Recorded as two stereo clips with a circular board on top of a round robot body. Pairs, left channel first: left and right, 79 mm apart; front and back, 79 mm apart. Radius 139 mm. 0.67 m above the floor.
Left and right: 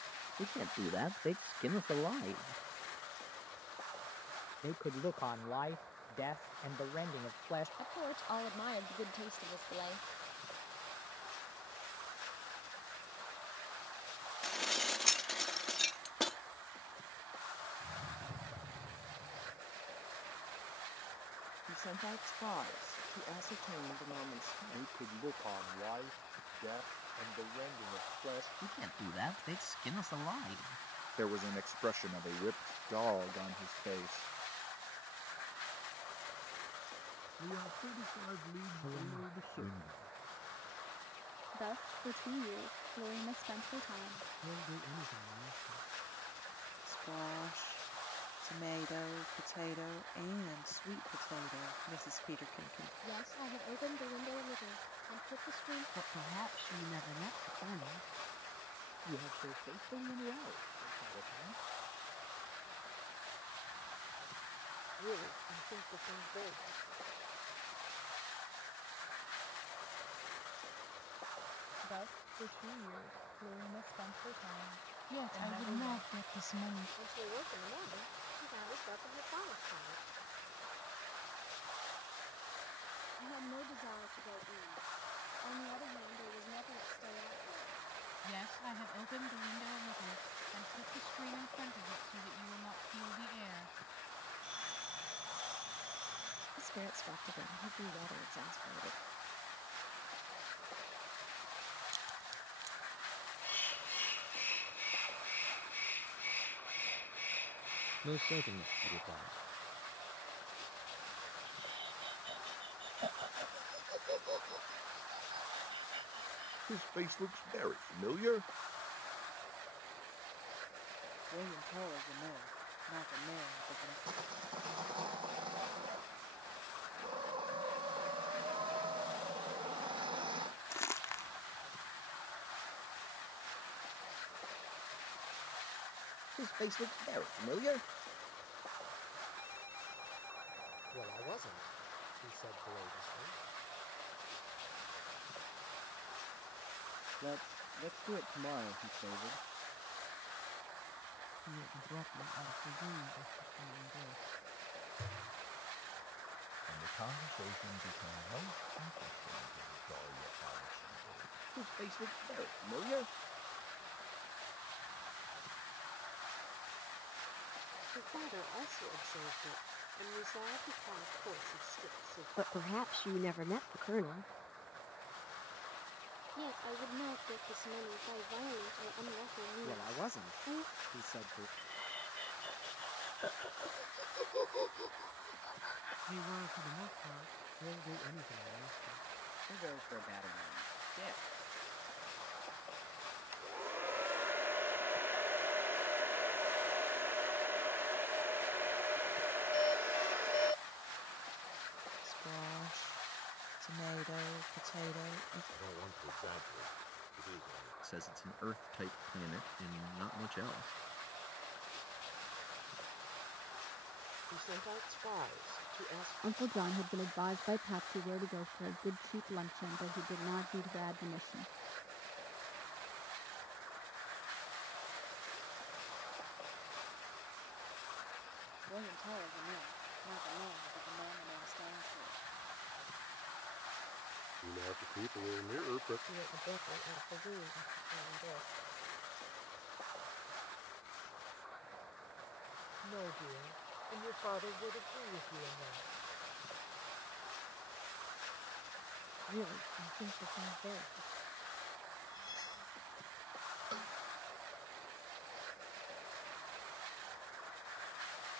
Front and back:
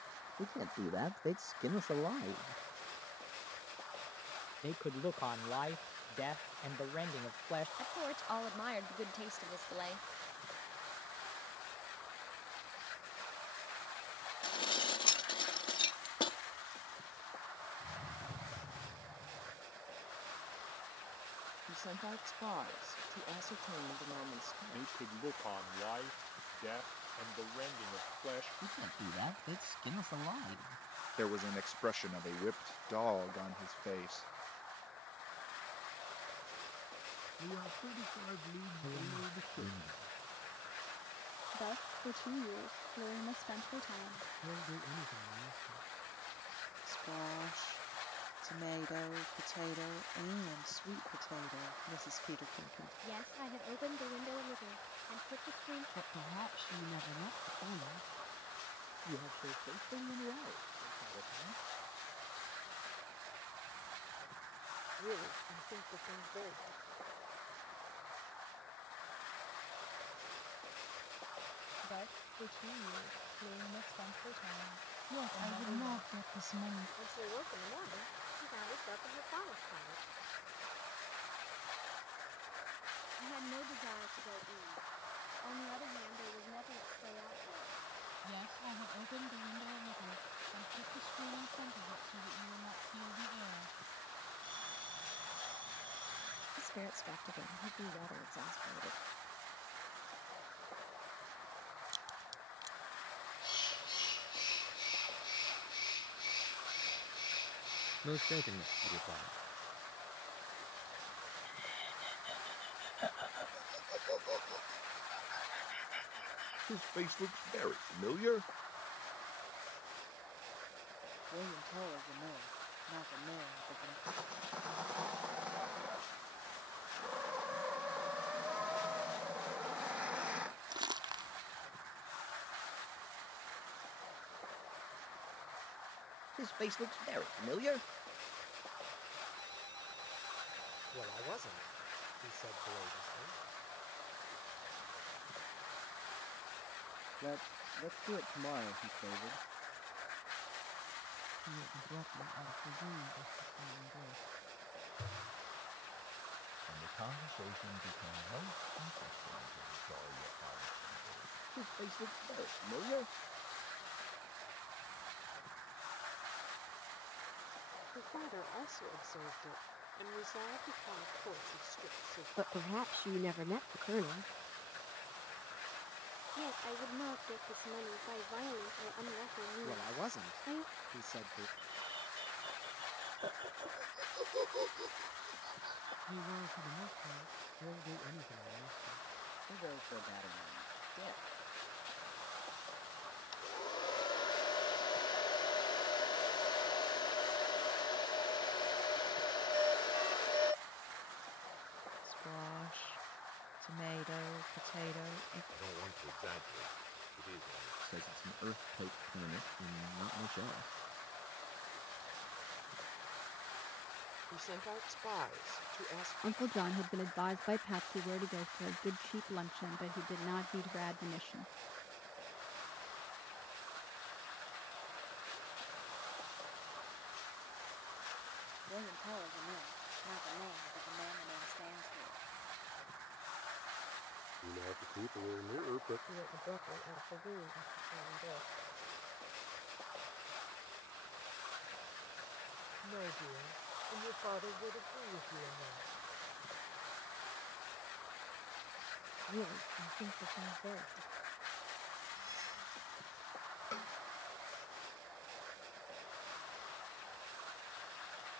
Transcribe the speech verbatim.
We can't do that. They'd skin us alive. They could look on life, death, and the rending of flesh. The poets all admired the good taste of this fillet. He sent out spies to ascertain the Norman state. They could look on life, death, and the rending of flesh. We can't do that. They'd skin us alive. There was an expression of a whipped dog on his face. We are thirty-five leagues below the surface. Thus, for two years, Lorena spent her time. They'll do anything we ask them. Squash, tomato, potato, and sweet potato, Missus Peterkin continued. Yes, I have opened the window a little, and put the screen... But perhaps you never met the Colonel. You have so faithfully and well, said Powhatan. Really, I think the thing's very helpful. Thus, for two years, Lorena spent her time. Yet I would not get this money. When she awoke in the morning, she found herself in her father's cottage. I had no desire to go in. On the other hand, there was nothing to stay out for. Yes, I have opened the window a little, and put the screen in front of it so that you will not feel the air. His spirits dropped again. He grew rather exasperated. Most certainly, he replied. His face looks very familiar. William Tell is a myth, not the name, but the... His face looks very familiar. Well, I wasn't, he said courageously. Let's, let's do it tomorrow, he quavered. He rose abruptly out of the room with his saving grace. And the conversation became most interesting to Darya Alexandrovna. His face looks very familiar. Her father also observed it, and resolved upon a course of strict surveillance. But perhaps you never met the Colonel. Yet I would not get this money by violent or unlawful means. Well, I wasn't, I... he said courageously. They were, for the most part. They'll do anything we ask them. They're very for a battered man. Dead. Squash, tomato, potato, and... I don't want to exaggerate. It is only... It says it's an Earth-type planet and not much else. He sent out spies to ask... Uncle John had been advised by Patsy where to go for a good cheap luncheon, but he did not heed her admonition. William Tell is a myth, not the name, but the man the name stands for. You're gonna have to creep a little nearer, Pret. He rose abruptly out of the room with his saving grace. No, dear, and your father would agree with you in that. Really, I think the thing's very helpful.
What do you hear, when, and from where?
0.4 s a man speaking: 155° right
4.6 s a man speaking: 60° left
7.8 s a woman speaking: 90° left
14.4 s dishes clattering: 5° left
17.8 s a whoosh: 110° right
21.7 s a woman speaking: 145° left
24.7 s a man speaking: 75° right
28.6 s a man speaking: 175° right
31.2 s a man speaking: 85° right
37.4 s a man speaking: 35° left
38.8 s a man speaking: 35° left
41.5 s a woman speaking: 30° right
44.4 s a man speaking: 90° right
46.9 s a woman speaking: 35° left
53.0 s a woman speaking: 115° left
56.0 s a woman speaking: 15° left
59.0 s a man speaking: 140° right
65.0 s a woman speaking: 125° left
71.8 s a woman speaking: 25° right
75.1 s a woman speaking: 135° left
77.0 s a woman speaking: 55° right
83.2 s a woman speaking: 110° left
88.2 s a woman speaking: 170° left
94.4 s a bell: 170° right
96.6 s a woman speaking: 50° right
101.9 s a crack: 140° right
103.4 s a bird: 25° left
108.0 s a man speaking: 80° right
111.5 s laughter: 80° right
116.7 s a man speaking: 45° right
121.3 s a woman speaking: 145° right
124.1 s sawing: 105° right
130.7 s crumpling: 150° left
136.4 s a man speaking: 95° left
139.4 s a ringtone: 155° right
140.9 s a man speaking: 80° left
147.2 s a man speaking: 60° right
151.5 s a woman speaking: 160° right
155.0 s a thud: 150° right
156.7 s a man speaking: 145° left
161.6 s a man speaking: 5° left
167.9 s a woman speaking: 40° right
172.4 s a woman speaking: 145° left
176.4 s a woman speaking: 110° right
179.6 s a man speaking: 75° left
181.6 s laughter: 165° left
186.1 s a man speaking: 160° right
187.6 s a man speaking: 165° left
189.5 s a man speaking: straight ahead
193.3 s a hair dryer: 25° right
199.5 s a doorbell: 120° left
202.0 s a woman speaking: 65° left
205.5 s a man speaking: 75° left
207.8 s a man speaking: 175° right
214.3 s a woman speaking: 90° right
216.2 s a woman speaking: 80° right
228.7 s a woman speaking: 120° right
234.4 s a man speaking: 165° right
236.1 s a woman speaking: 80° left
242.8 s a woman speaking: 155° left
249.3 s a woman speaking: 30° right
252.1 s cutlery clinking: 130° left
253.7 s a cowbell: 55° right